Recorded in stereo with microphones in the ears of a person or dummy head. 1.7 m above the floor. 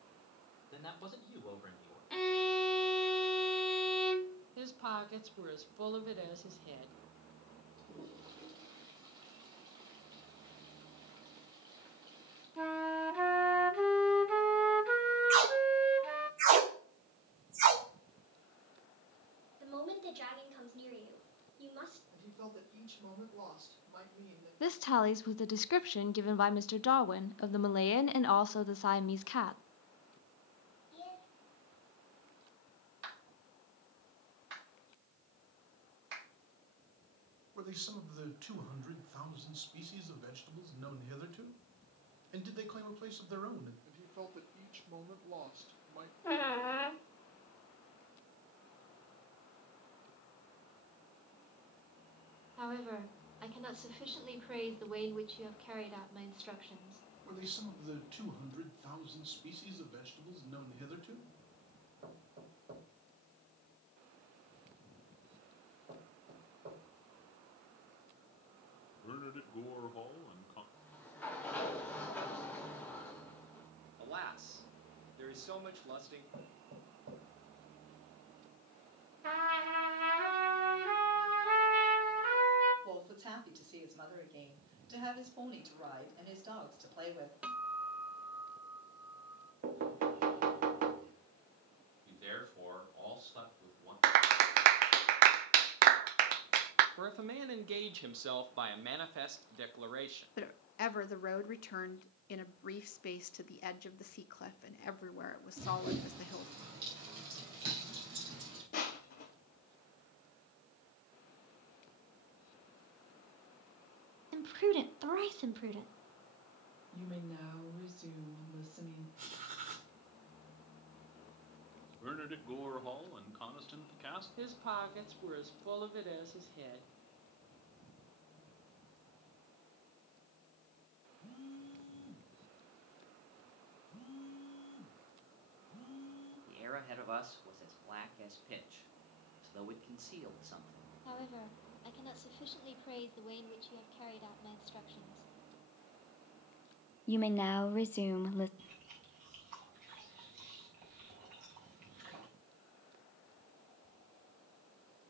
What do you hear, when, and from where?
0.7 s a man speaking: 25° left (ahead or behind), 2.0 m
2.1 s a violin: 5° left (ahead or behind), 1.0 m
4.6 s a woman speaking: 85° right, 1.2 m
7.8 s a toilet flushing: 20° right (ahead or behind), 2.0 m
12.6 s a flute: 5° right (ahead or behind), 0.5 m
15.3 s tape being pulled: 40° right (ahead or behind), 1.0 m
19.6 s a woman speaking: 60° right (ahead or behind), 5 m
22.1 s a woman speaking: 75° right (ahead or behind), 2.5 m
24.6 s a woman speaking: 70° left (ahead or behind), 0.5 m
30.9 s a child speaking: 30° left (ahead or behind), 1.9 m
33.0 s a clap: 60° right (ahead or behind), 5 m
37.5 s a man speaking: 75° right (ahead or behind), 1.8 m
43.9 s a woman speaking: 40° right (ahead or behind), 1.1 m
46.2 s a squeak: 15° left (ahead or behind), 0.9 m
52.6 s a woman speaking: 5° right (ahead or behind), 1.6 m
57.2 s a man speaking: 30° right (ahead or behind), 4 m
62.0 s knocking: 40° right (ahead or behind), 5.5 m
69.0 s a man speaking: 35° left (ahead or behind), 1.0 m
70.7 s a sliding door: 10° left (ahead or behind), 0.7 m
74.0 s a man speaking: 60° right (ahead or behind), 1.5 m
76.3 s knocking: 65° right (ahead or behind), 5.5 m
79.2 s a trumpet: 50° right (ahead or behind), 3 m
82.8 s a woman speaking: 25° right (ahead or behind), 4.5 m
87.4 s a guitar: 5° right (ahead or behind), 0.5 m
89.6 s knocking: 45° right (ahead or behind), 1.1 m
92.0 s a man speaking: 35° right (ahead or behind), 5.5 m
94.0 s a clap: 45° right (ahead or behind), 0.6 m
97.0 s a man speaking: 65° right (ahead or behind), 1.1 m
100.4 s a woman speaking: 55° left (ahead or behind), 0.6 m
105.6 s running footsteps: 25° right (ahead or behind), 4.5 m
108.7 s crushing: 50° left (ahead or behind), 1.4 m
114.3 s a woman speaking: 60° right (ahead or behind), 0.7 m
116.9 s a woman speaking: 25° right (ahead or behind), 3.5 m
119.2 s writing: 40° right (ahead or behind), 1.3 m
121.9 s a man speaking: 5° left (ahead or behind), 1.3 m
124.4 s a woman speaking: 60° right (ahead or behind), 1.2 m
131.2 s a phone buzzing: 35° left (ahead or behind), 1.4 m
136.5 s a man speaking: 40° right (ahead or behind), 1.3 m
141.1 s a woman speaking: 30° left (ahead or behind), 1.0 m
147.1 s a woman speaking: 15° left (ahead or behind), 0.5 m
148.6 s chewing: 45° right (ahead or behind), 5 m